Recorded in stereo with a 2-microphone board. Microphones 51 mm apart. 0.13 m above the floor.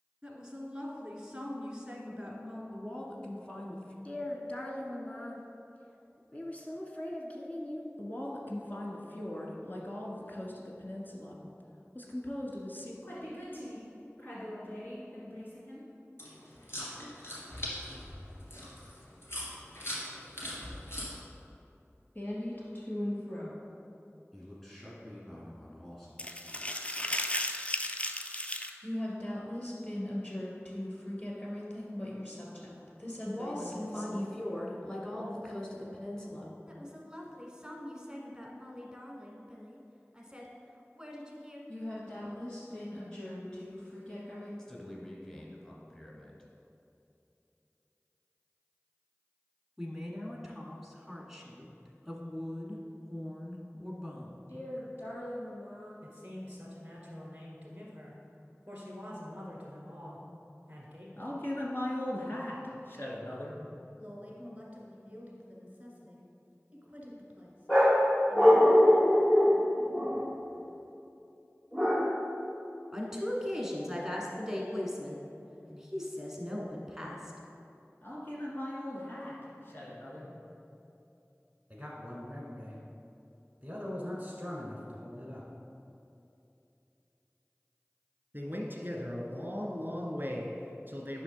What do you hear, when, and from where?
0.2 s a woman speaking: 15° right (ahead or behind), 1.4 m
2.7 s a woman speaking: 20° left (ahead or behind), 1.0 m
4.0 s a woman speaking: 30° left (ahead or behind), 1.2 m
8.0 s a woman speaking: 40° left (ahead or behind), 1.4 m
13.0 s a woman speaking: 45° left (ahead or behind), 2.5 m
16.2 s chewing: 55° left (ahead or behind), 2.5 m
22.1 s a woman speaking: 35° left (ahead or behind), 2.5 m
24.3 s a man speaking: 5° left (ahead or behind), 1.5 m
26.2 s crumpling: 25° left (ahead or behind), 0.6 m
28.8 s a woman speaking: 35° left (ahead or behind), 2 m
33.2 s a woman speaking: 15° left (ahead or behind), 1.4 m
36.7 s a woman speaking: 15° right (ahead or behind), 1.1 m
41.7 s a woman speaking: 15° left (ahead or behind), 2 m
44.6 s a man speaking: 15° left (ahead or behind), 1.6 m
49.8 s a woman speaking: 5° right (ahead or behind), 1.1 m
54.5 s a woman speaking: 60° left (ahead or behind), 3 m
56.0 s a man speaking: 25° right (ahead or behind), 1.9 m
61.2 s a man speaking: 50° left (ahead or behind), 1.5 m
64.0 s a woman speaking: 25° right (ahead or behind), 2.0 m
67.7 s a dog barking: 20° left (ahead or behind), 2.5 m
72.9 s a woman speaking: 10° right (ahead or behind), 1.1 m
78.0 s a man speaking: 45° left (ahead or behind), 1.9 m
81.7 s a man speaking: 25° right (ahead or behind), 1.1 m
88.3 s a man speaking: 40° right (ahead or behind), 1.6 m